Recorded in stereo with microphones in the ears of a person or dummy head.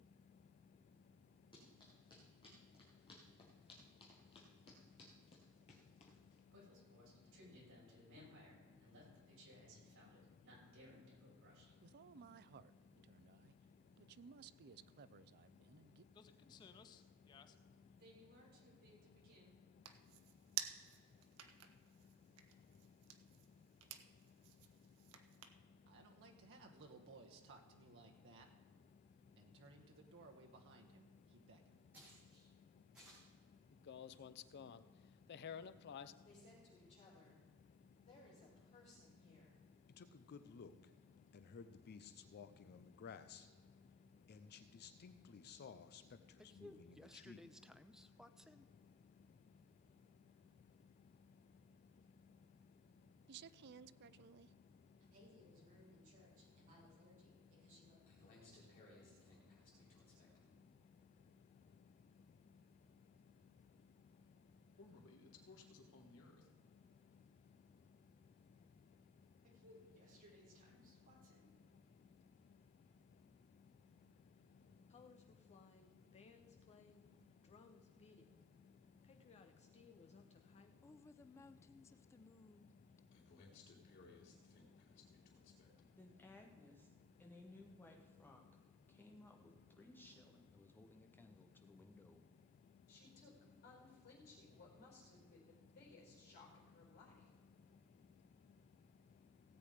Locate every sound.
1.5 s running footsteps: 25° left (ahead or behind), 4 m
6.5 s a man speaking: 65° right (ahead or behind), 6.5 m
11.8 s a man speaking: 55° right (ahead or behind), 0.5 m
16.1 s a man speaking: 25° left (ahead or behind), 1.1 m
17.9 s a woman speaking: 50° right (ahead or behind), 4 m
19.9 s a crack: 80° right, 1.2 m
25.9 s a man speaking: 65° right (ahead or behind), 1.1 m
31.9 s footsteps: 5° right (ahead or behind), 4.5 m; by 33.2 s centre (ahead or behind), 5.5 m
33.7 s a man speaking: 60° left (ahead or behind), 0.7 m
36.2 s a woman speaking: 35° left (ahead or behind), 5.5 m
39.9 s a man speaking: 55° left (ahead or behind), 0.6 m
46.4 s a man speaking: centre (ahead or behind), 0.7 m
53.3 s a woman speaking: 55° right (ahead or behind), 0.5 m
55.0 s a woman speaking: 40° right (ahead or behind), 7 m
58.1 s a man speaking: 45° left (ahead or behind), 4.5 m
64.8 s a man speaking: 75° left (ahead or behind), 2 m
69.4 s a man speaking: 45° right (ahead or behind), 4 m
74.9 s a woman speaking: 35° left (ahead or behind), 1.2 m
80.8 s a woman speaking: 20° left (ahead or behind), 0.6 m
83.1 s a man speaking: 60° left (ahead or behind), 3 m
86.0 s a woman speaking: 15° left (ahead or behind), 1.8 m
90.5 s a man speaking: 15° left (ahead or behind), 0.8 m
92.9 s a woman speaking: 55° left (ahead or behind), 4.5 m